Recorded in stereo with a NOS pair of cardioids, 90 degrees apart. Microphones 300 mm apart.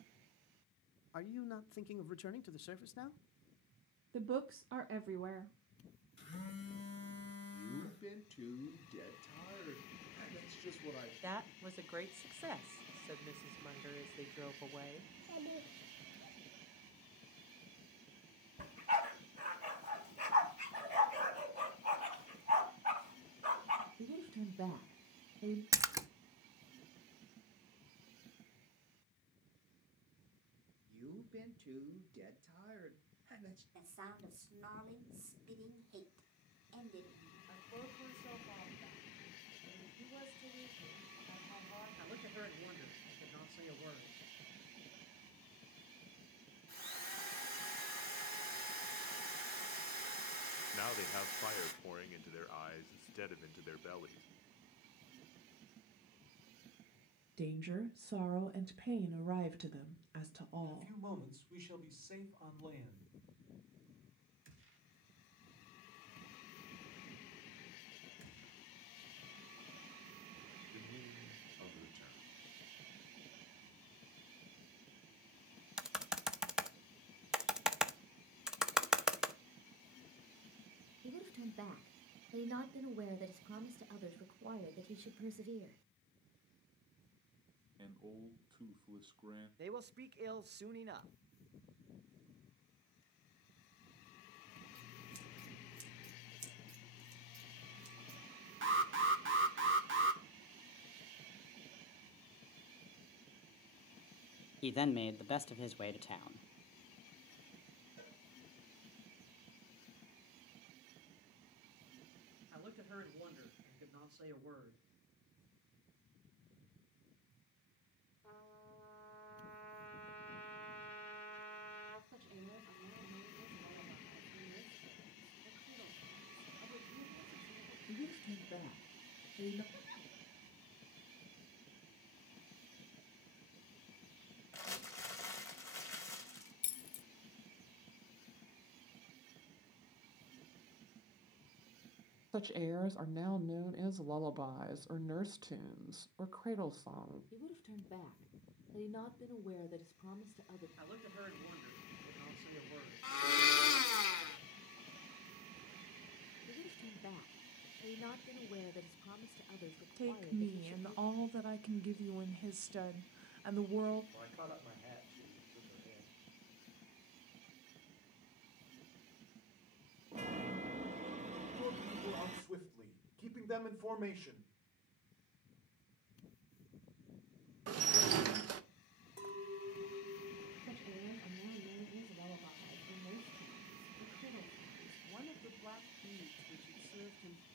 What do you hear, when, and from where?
1.1 s a man speaking: 70° left, 0.5 m
4.1 s a woman speaking: 45° right, 0.6 m
6.2 s a phone buzzing: 20° left, 3 m
7.5 s a man speaking: 20° left, 2.5 m
11.2 s a woman speaking: 10° right, 1.0 m
15.1 s a child speaking: 50° right, 1.4 m
18.6 s a dog barking: 25° right, 4 m
24.0 s a woman speaking: 50° right, 1.1 m
25.7 s a splash: 10° right, 0.6 m
30.9 s a man speaking: 40° right, 1.2 m
33.7 s a woman speaking: 60° right, 2.5 m
37.5 s a woman speaking: 15° left, 2.5 m
42.0 s a man speaking: 45° right, 2 m
46.7 s a drill: 30° right, 3 m
50.7 s a man speaking: 60° left, 0.6 m
57.4 s a woman speaking: 35° right, 1.0 m
60.6 s a man speaking: 30° right, 4 m
64.5 s a gunshot: 45° right, 1.9 m
70.7 s a man speaking: 55° right, 1.9 m
75.8 s typing on a keyboard: straight ahead, 0.9 m
81.0 s a woman speaking: 45° right, 1.5 m
87.8 s a man speaking: 15° right, 1.2 m
89.6 s a man speaking: 35° right, 0.6 m
94.8 s scissors: 70° right, 2.5 m
98.6 s an alarm: 40° right, 1.5 m
104.6 s a man speaking: 20° left, 0.5 m
108.0 s a cowbell: 20° right, 3.5 m
112.5 s a man speaking: 55° right, 2.5 m
118.2 s a trumpet: 5° left, 2 m
122.1 s a woman speaking: 45° right, 3 m
127.9 s a woman speaking: 25° left, 2 m
129.7 s a giggle: 30° right, 4 m
134.5 s crumpling: 10° left, 2.5 m
136.6 s keys jangling: 50° left, 0.5 m
142.3 s a woman speaking: 15° right, 1.0 m
147.3 s a woman speaking: 25° left, 1.0 m
150.8 s a man speaking: 55° right, 1.8 m
153.0 s a blender: 50° left, 1.2 m
156.5 s a woman speaking: 50° left, 0.7 m
160.0 s a woman speaking: 50° right, 0.7 m
164.1 s a man speaking: 30° right, 3.5 m
170.1 s a chime: 25° right, 0.9 m
171.4 s a man speaking: 10° right, 3 m
177.7 s dishes clattering: 55° right, 0.8 m
179.2 s a clink: 20° right, 3.5 m
180.7 s a woman speaking: 65° right, 1.7 m
185.1 s a woman speaking: 5° right, 1.9 m